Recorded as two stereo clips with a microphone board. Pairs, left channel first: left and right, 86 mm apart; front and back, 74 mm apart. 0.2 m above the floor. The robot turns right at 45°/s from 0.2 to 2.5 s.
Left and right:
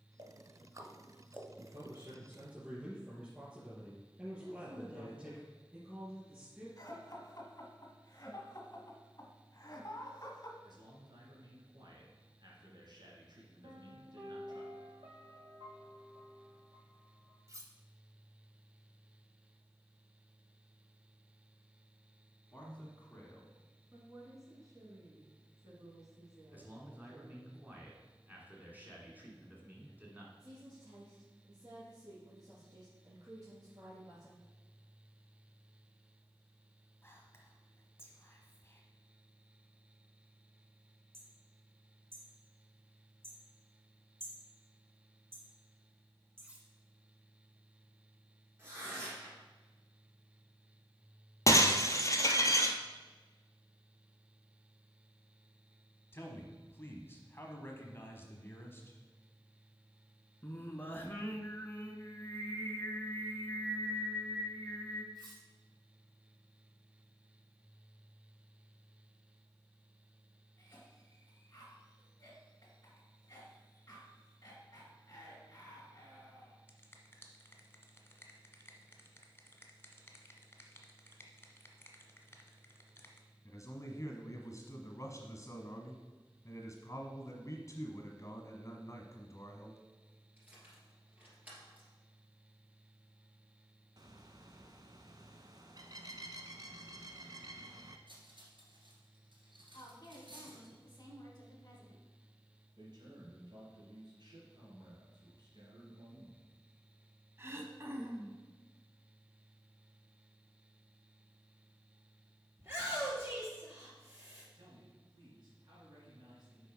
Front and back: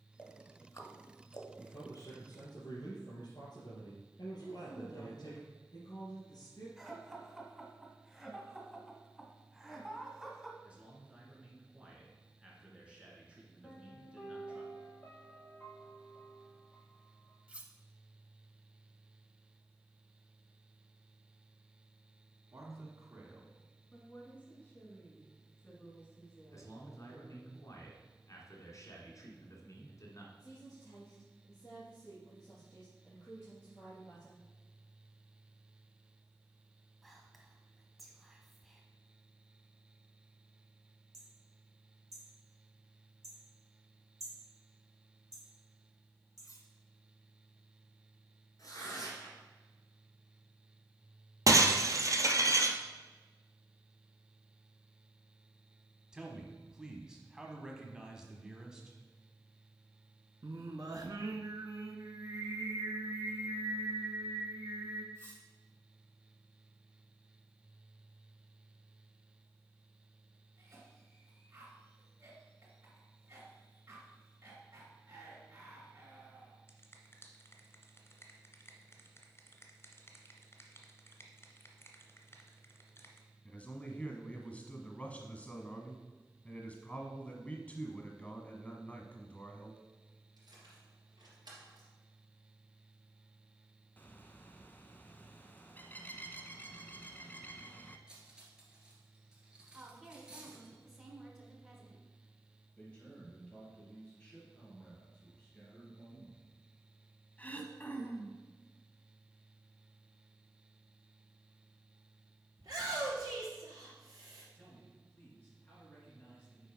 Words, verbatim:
He felt a certain sense of relief from responsibility and was glad that they had taken. He called it the stick. As long as I remained quiet after their shabby treatment of me did not trouble. Martha Creel. But what is it, Shirley? Said little Suzanne. As long as I remained quiet after their shabby treatment of me did not. Season to taste and serve the soup with the sausages and croutons fried in butter. Welcome to our fair. Tell me, please, how to recognize the nearest? It is only here that we have withstood the rush of the Southern Army, and it is probable that we too would have gone had not night come to our help. Oh, very friendly. The same words of the President. They turned and talked to these ship comrades who were scattered among them.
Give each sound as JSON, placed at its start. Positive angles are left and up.
{"t": 0.2, "sound": "ticking", "azimuth_deg": -70, "distance_m": 1.0}
{"t": 1.6, "sound": "a man speaking", "azimuth_deg": -55, "distance_m": 4.0}
{"t": 4.4, "sound": "a woman speaking", "azimuth_deg": -20, "distance_m": 4.0}
{"t": 6.8, "sound": "laughter", "azimuth_deg": 105, "distance_m": 1.5}
{"t": 10.6, "sound": "a man speaking", "azimuth_deg": -105, "distance_m": 2.0}
{"t": 13.6, "sound": "a piano", "azimuth_deg": -70, "distance_m": 1.7}
{"t": 17.5, "sound": "cutlery clinking", "azimuth_deg": -110, "distance_m": 0.9}
{"t": 22.5, "sound": "a man speaking", "azimuth_deg": 160, "distance_m": 1.9}
{"t": 23.9, "sound": "a woman speaking", "azimuth_deg": -60, "distance_m": 2.5}
{"t": 26.5, "sound": "a man speaking", "azimuth_deg": -25, "distance_m": 1.9}
{"t": 30.4, "sound": "a woman speaking", "azimuth_deg": -55, "distance_m": 3.0}
{"t": 37.0, "sound": "whispering", "azimuth_deg": 90, "distance_m": 1.4}
{"t": 41.1, "sound": "hammering", "azimuth_deg": -150, "distance_m": 1.7}
{"t": 46.4, "sound": "cutlery clinking", "azimuth_deg": -20, "distance_m": 1.3}
{"t": 48.6, "sound": "tearing paper", "azimuth_deg": -35, "distance_m": 3.0}
{"t": 51.5, "sound": "breaking glass", "azimuth_deg": 140, "distance_m": 0.7}
{"t": 56.1, "sound": "a man speaking", "azimuth_deg": 110, "distance_m": 1.1}
{"t": 60.4, "sound": "singing", "azimuth_deg": 150, "distance_m": 0.9}
{"t": 65.2, "sound": "cutlery clinking", "azimuth_deg": -130, "distance_m": 3.5}
{"t": 70.6, "sound": "a cough", "azimuth_deg": 145, "distance_m": 2.5}
{"t": 76.7, "sound": "a finger snap", "azimuth_deg": 35, "distance_m": 1.1}
{"t": 83.5, "sound": "a man speaking", "azimuth_deg": 60, "distance_m": 1.2}
{"t": 90.4, "sound": "keys jangling", "azimuth_deg": -160, "distance_m": 2.5}
{"t": 94.0, "sound": "a bird", "azimuth_deg": -60, "distance_m": 0.6}
{"t": 98.1, "sound": "cutlery clinking", "azimuth_deg": -100, "distance_m": 1.7}
{"t": 99.7, "sound": "a woman speaking", "azimuth_deg": 120, "distance_m": 1.2}
{"t": 102.8, "sound": "a man speaking", "azimuth_deg": -75, "distance_m": 3.5}
{"t": 107.4, "sound": "throat clearing", "azimuth_deg": -55, "distance_m": 0.8}
{"t": 112.6, "sound": "a shout", "azimuth_deg": -150, "distance_m": 3.5}
{"t": 114.5, "sound": "a man speaking", "azimuth_deg": -65, "distance_m": 3.0}